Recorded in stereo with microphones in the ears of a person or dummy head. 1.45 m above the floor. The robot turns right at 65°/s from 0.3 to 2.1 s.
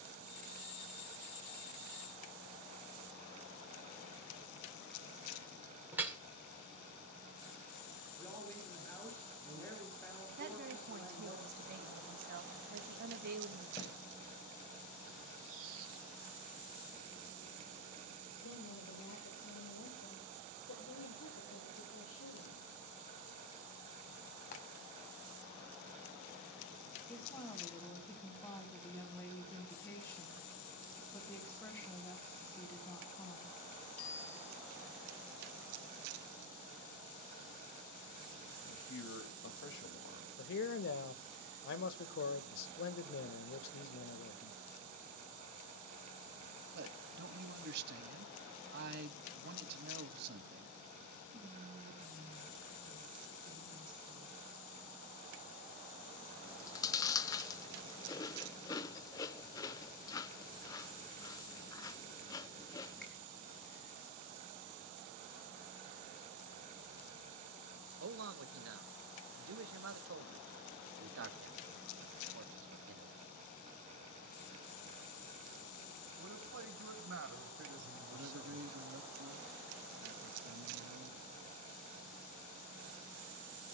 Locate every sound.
5.9 s dripping: 10° right (ahead or behind), 2.5 m
8.2 s a man speaking: 15° left (ahead or behind), 7.5 m
10.4 s a woman speaking: 55° right (ahead or behind), 2.5 m
13.8 s a snare drum: 25° left (ahead or behind), 5 m
15.3 s a squeak: 70° right (ahead or behind), 3.5 m
18.4 s a woman speaking: 85° left, 7 m
24.5 s frying: 50° left (ahead or behind), 4.5 m
27.1 s a woman speaking: 20° left (ahead or behind), 3.5 m
34.0 s a bicycle bell: 10° left (ahead or behind), 8 m
38.6 s a man speaking: 75° left (ahead or behind), 2 m
40.4 s a man speaking: 70° left (ahead or behind), 1.5 m
46.7 s a man speaking: 60° right (ahead or behind), 2 m
51.3 s whispering: 20° right (ahead or behind), 2.5 m
56.4 s chewing: 15° left (ahead or behind), 0.7 m
63.0 s a finger snap: 5° left (ahead or behind), 9.5 m
68.0 s a man speaking: 85° right, 1.6 m
71.0 s a man speaking: 75° right (ahead or behind), 2.5 m
76.2 s a man speaking: 85° right, 4 m
78.1 s a man speaking: 80° right, 2.5 m